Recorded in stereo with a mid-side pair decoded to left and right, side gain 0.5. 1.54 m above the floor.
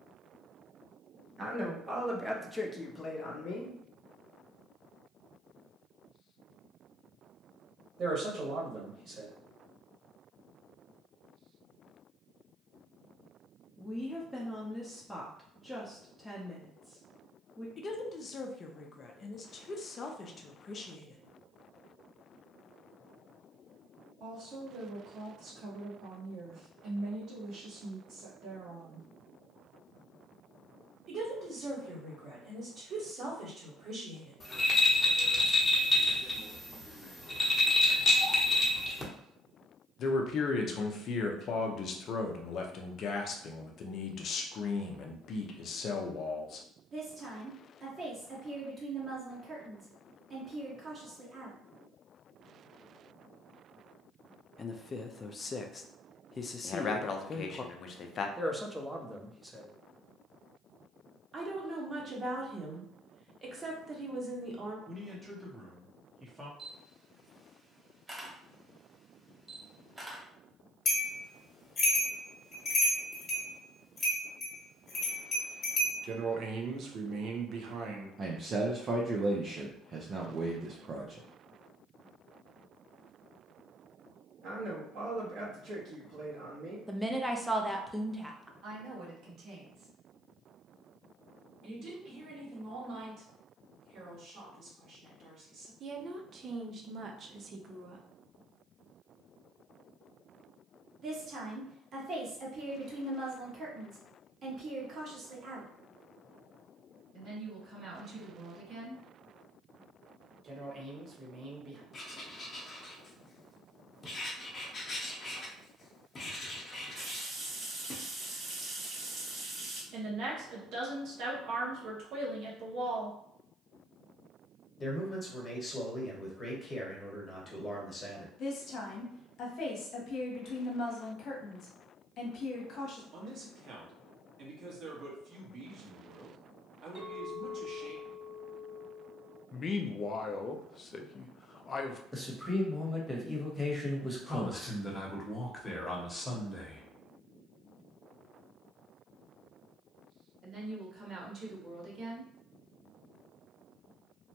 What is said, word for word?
I know all about the trick you played on me. There are such a lot of them, he said. We have been on this spot just ten minutes. It doesn't deserve your regret, and is too selfish to appreciate it. Also, there were cloths covered upon the earth, and many delicious meats set thereon. He doesn't deserve your regret, and is too selfish to appreciate it. There were periods when fear clogged his throat and left him gasping with the need to scream and beat his cell walls. This time, a face appeared between the muslin curtains and peered cautiously out. And the fifth or sixth, he succeeded. Had a rapid altercation in which they fought. There are such a lot of them, he said. I don't know much about him, except that he was in the army. When he entered the room, he found... General Ames remained behind. I am satisfied your ladyship has not waived this project. I know all about the trick you played on me. The minute I saw that plume cap, I know what it contains. You didn't hear anything all night? Harold shot his question at Darcy's. He had not changed much as he grew up. This time, a face appeared between the muslin curtains and peered cautiously out. And then you will come out into the world again? General Ames remained behind. In the next, a dozen stout arms were toiling at the wall. Their movements were made slowly and with great care in order not to alarm the Satyr. This time, a face appeared between the muslin curtains and peered cautiously. On this account, and because there are but few bees in the world, I would be as much ashamed. Meanwhile, said he, I have... The supreme moment of evocation was promised him that I would walk there on a Sunday. And then you will come out into the world again?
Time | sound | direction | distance
1.4 | a man speaking | 30° right | 1.5 m
8.0 | a man speaking | 55° right | 1.8 m
13.8 | a woman speaking | 10° left | 0.8 m
17.8 | a woman speaking | 40° left | 0.6 m
24.2 | a woman speaking | 50° right | 1.3 m
31.1 | a woman speaking | 60° right | 1.6 m
34.4 | a rattle | 30° left | 1.0 m
40.0 | a man speaking | 60° left | 0.6 m
46.9 | a woman speaking | 35° right | 1.0 m
54.6 | a man speaking | 35° left | 0.5 m
56.6 | a man speaking | 55° left | 0.6 m
58.4 | a man speaking | straight ahead | 0.7 m
61.3 | a woman speaking | 35° right | 1.1 m
64.9 | a man speaking | 5° right | 0.8 m
66.6 | a camera shutter | 20° right | 1.0 m
70.8 | a bell | 40° left | 1.3 m
76.0 | a man speaking | 60° right | 0.8 m
78.2 | a man speaking | 40° right | 0.5 m
84.4 | a man speaking | 65° right | 1.3 m
86.9 | a woman speaking | straight ahead | 0.6 m
88.6 | a woman speaking | 65° right | 1.2 m
91.6 | a woman speaking | 60° right | 1.7 m
95.8 | a woman speaking | 45° right | 0.6 m
101.0 | a woman speaking | 50° right | 1.3 m
107.1 | a woman speaking | 50° right | 2.0 m
110.4 | a man speaking | 35° right | 1.4 m
111.9 | writing | 35° left | 1.0 m
117.0 | a running tap | 50° right | 1.9 m
119.9 | a woman speaking | 70° right | 1.1 m
124.8 | a man speaking | 35° left | 1.2 m
128.4 | a woman speaking | 60° left | 1.0 m
133.1 | a man speaking | 55° right | 1.3 m
136.9 | a clink | 50° right | 1.9 m
139.5 | a man speaking | 45° left | 0.5 m
142.1 | a man speaking | straight ahead | 1.1 m
144.3 | a man speaking | 20° left | 1.1 m
150.4 | a woman speaking | 40° right | 1.4 m